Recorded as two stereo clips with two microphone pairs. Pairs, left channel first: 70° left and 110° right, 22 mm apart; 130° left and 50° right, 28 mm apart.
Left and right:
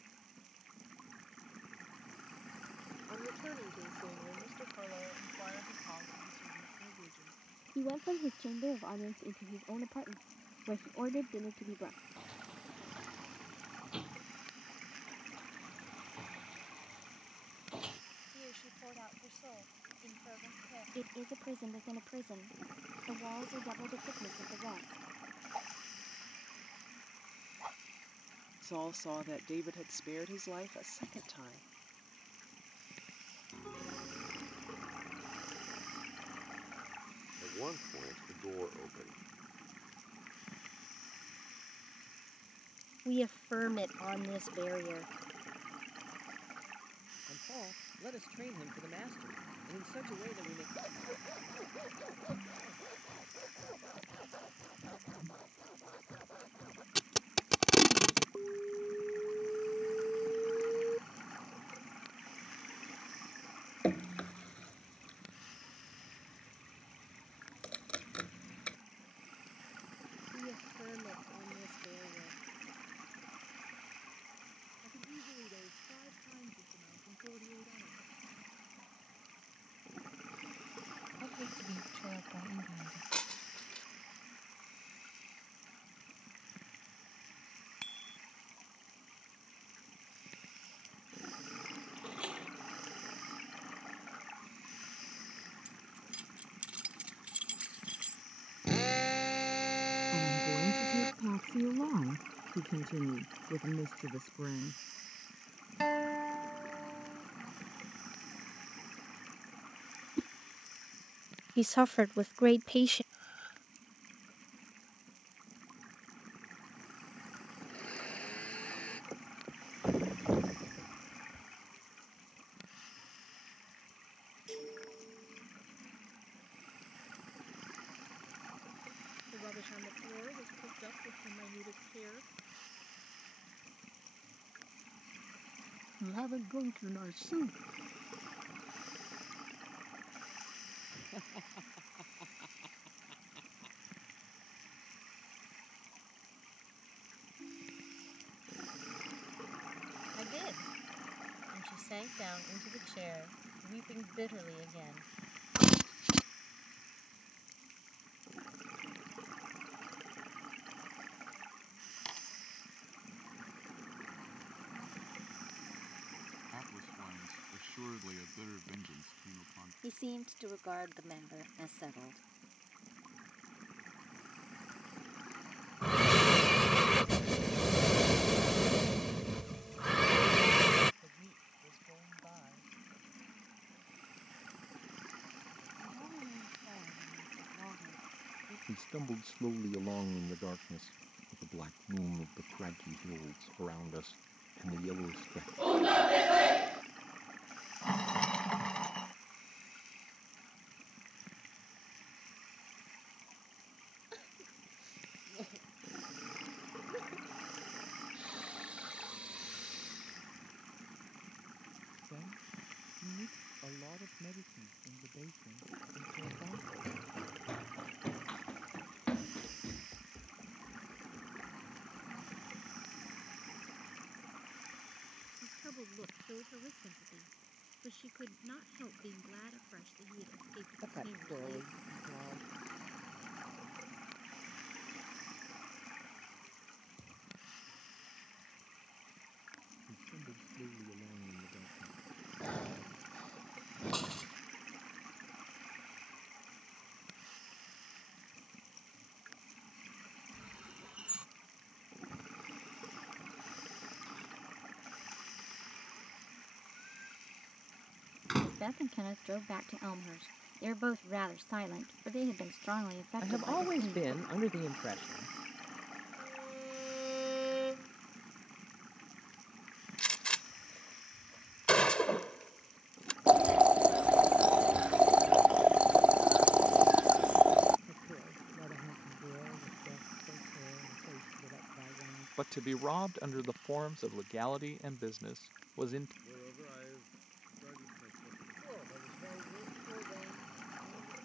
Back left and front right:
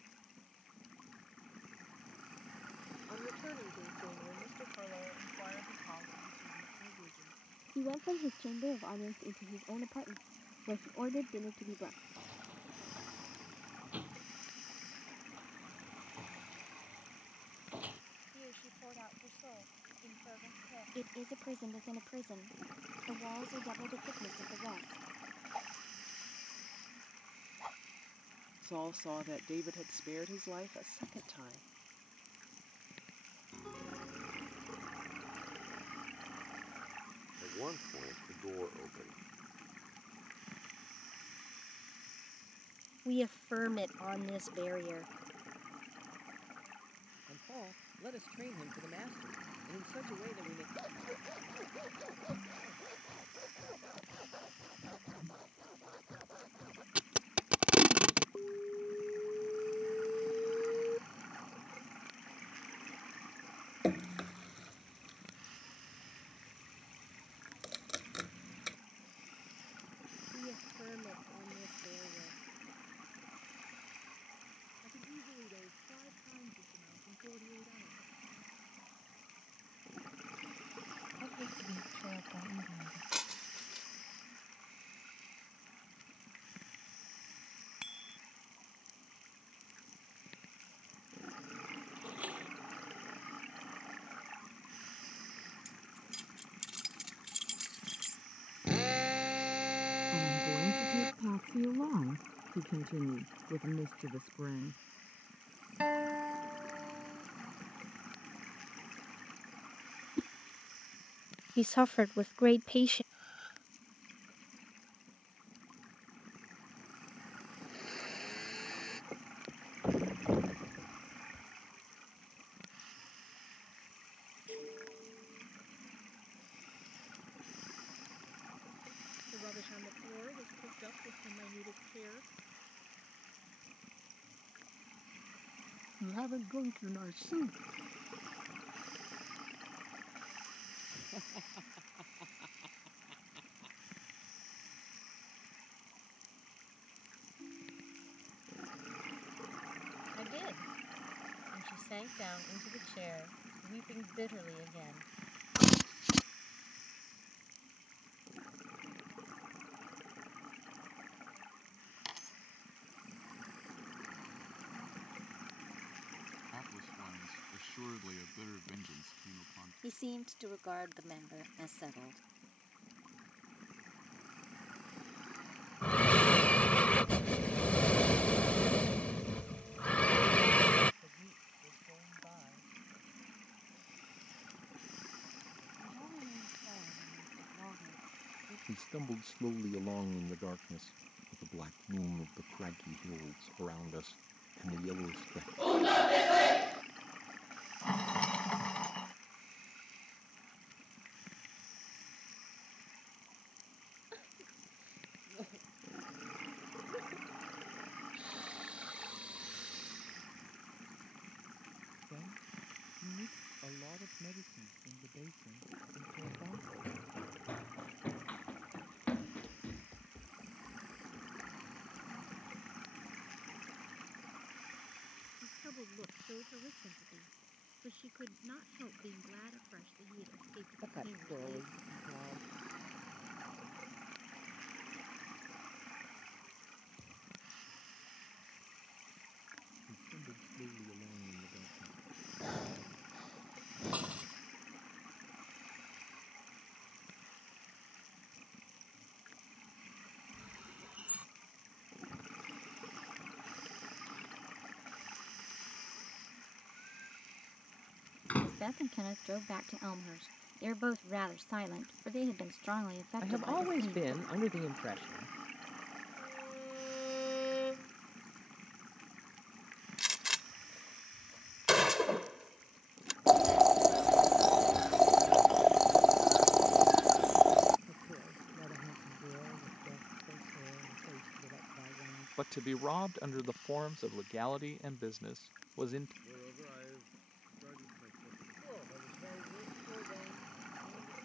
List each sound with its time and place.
3.1 s a woman speaking: 170° right; by 7.5 s 115° left
7.8 s a woman speaking: 85° left
12.2 s a sliding door: 65° right
18.3 s a woman speaking: 120° left
20.9 s a woman speaking: 145° right
25.5 s a whoosh: 150° right
28.6 s a woman speaking: 15° right
31.0 s writing: 95° left
33.5 s a piano: 65° left
37.4 s a man speaking: 35° right
43.0 s a woman speaking: 45° left
47.3 s a man speaking: 80° right
50.8 s scissors: 40° left
57.0 s tape being pulled: 15° right
58.4 s an alarm: 110° left
63.8 s dripping: 40° left
70.3 s a woman speaking: straight ahead
74.8 s a woman speaking: 65° left
81.2 s a woman speaking: 115° left
83.1 s breaking glass: 25° left
87.8 s a bicycle bell: 15° left
92.0 s a door slam: 75° right
95.7 s keys jangling: 125° right
98.6 s a drill: straight ahead
100.1 s a woman speaking: 10° right
105.8 s a guitar: 20° right
110.2 s a whoosh: 5° right
111.6 s a woman speaking: 170° left
113.1 s a gasp: 120° right
117.6 s a blender: 55° left
119.1 s a thud: 75° right
124.5 s a chime: 50° right
129.3 s a woman speaking: 5° left
136.0 s a man speaking: 75° right
140.9 s laughter: 25° left
147.4 s a ringtone: 135° right
150.2 s a woman speaking: 175° left
155.6 s a drill: 135° right
162.1 s a dropped coin: 30° left
166.5 s a man speaking: 130° right
169.8 s a woman speaking: 115° right
175.8 s breathing: 145° left
181.0 s a woman speaking: 40° right
185.8 s a woman speaking: 120° right
188.7 s a man speaking: 65° left
195.6 s a shout: 145° right
197.8 s a rattle: 95° left
204.1 s crying: 45° right
208.1 s breathing: 90° right
212.1 s a man speaking: 15° left
216.2 s running footsteps: 135° left; by 219.9 s 100° left
219.2 s running footsteps: 65° left; by 225.3 s 80° left
225.4 s a woman speaking: 10° right
230.8 s a woman speaking: 75° right
237.0 s a thud: 120° right
239.9 s a man speaking: 80° left
242.4 s breathing: 50° left
243.9 s dishes clattering: 15° right
250.3 s a bird: 80° right
252.1 s a door slam: 150° left
258.4 s a woman speaking: 105° right
263.2 s a man speaking: 30° left
266.2 s a violin: 165° left
270.0 s a gunshot: 25° left
273.3 s boiling: 120° right
277.9 s a man speaking: 130° right
282.4 s a man speaking: 70° left
286.2 s a man speaking: 20° right
288.6 s a man speaking: 175° right